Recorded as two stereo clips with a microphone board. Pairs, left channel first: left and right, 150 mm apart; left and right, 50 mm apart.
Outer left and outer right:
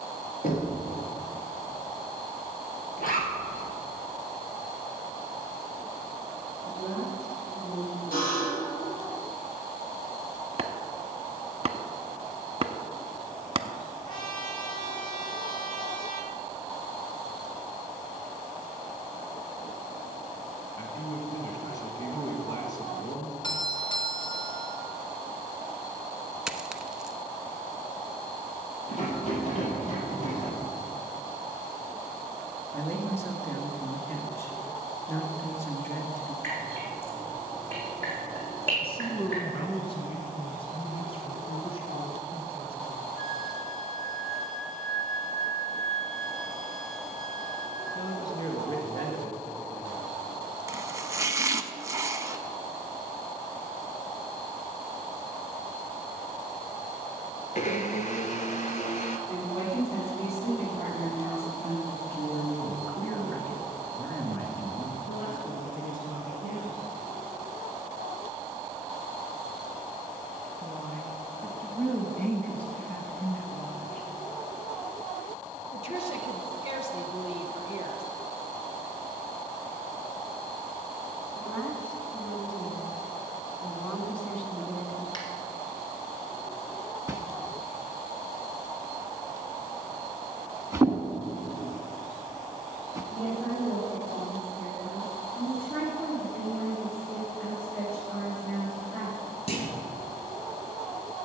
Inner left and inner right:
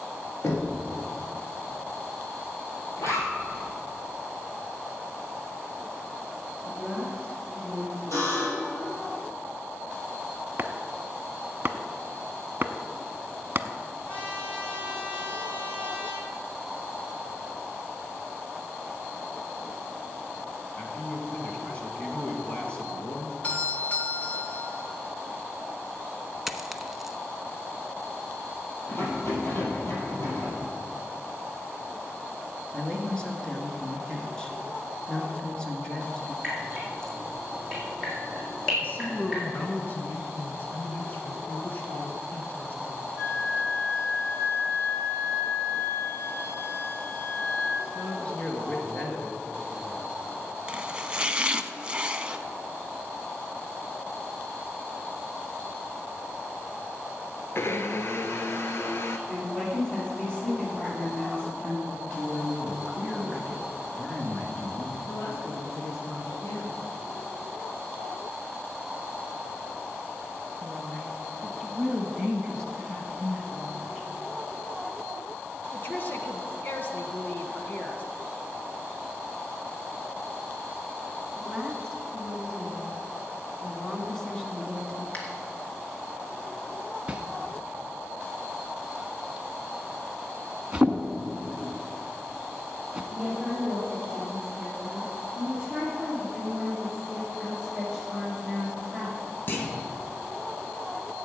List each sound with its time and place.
0.4 s knocking: 65° left (ahead or behind), 2.5 m
3.0 s a zipper: 65° left (ahead or behind), 3 m
6.6 s a woman speaking: 20° left (ahead or behind), 3.5 m
8.1 s a buzzer: 75° left (ahead or behind), 4.5 m
10.6 s chopping: 40° right (ahead or behind), 0.6 m
14.1 s a trumpet: 30° left (ahead or behind), 2.5 m
20.8 s a man speaking: 25° left (ahead or behind), 1.5 m
23.4 s a doorbell: 30° left (ahead or behind), 1.6 m
26.5 s a dropped coin: 5° right (ahead or behind), 0.6 m
28.9 s a rattle: 50° left (ahead or behind), 3.5 m
32.7 s a man speaking: 15° left (ahead or behind), 2 m
36.4 s dripping: 15° left (ahead or behind), 3.5 m
38.8 s a man speaking: 40° left (ahead or behind), 1.6 m
43.2 s a flute: 50° left (ahead or behind), 1.0 m
48.0 s a man speaking: 25° left (ahead or behind), 2 m
50.7 s chopping: 20° right (ahead or behind), 0.6 m
57.5 s a blender: 55° left (ahead or behind), 1.0 m
59.3 s a woman speaking: 20° left (ahead or behind), 5.5 m
61.9 s a man speaking: 15° left (ahead or behind), 2.5 m
65.1 s a woman speaking: 65° left (ahead or behind), 3.5 m
70.6 s a woman speaking: 10° left (ahead or behind), 1.2 m
75.7 s a woman speaking: 40° left (ahead or behind), 1.3 m
81.3 s a woman speaking: 10° left (ahead or behind), 1.9 m
85.1 s a finger snap: 30° left (ahead or behind), 2.5 m
87.1 s a whoosh: 20° right (ahead or behind), 0.8 m
93.1 s a woman speaking: 15° left (ahead or behind), 3.5 m
99.5 s a clunk: 40° left (ahead or behind), 2 m